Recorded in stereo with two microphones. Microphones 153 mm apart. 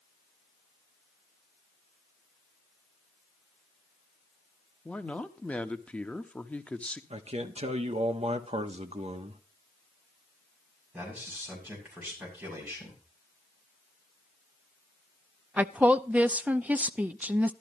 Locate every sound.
4.8 s a man speaking: 10° left (ahead or behind), 0.8 m
7.1 s a man speaking: 45° right (ahead or behind), 1.0 m
10.9 s a man speaking: 10° right (ahead or behind), 6.5 m
15.6 s a woman speaking: 10° right (ahead or behind), 0.5 m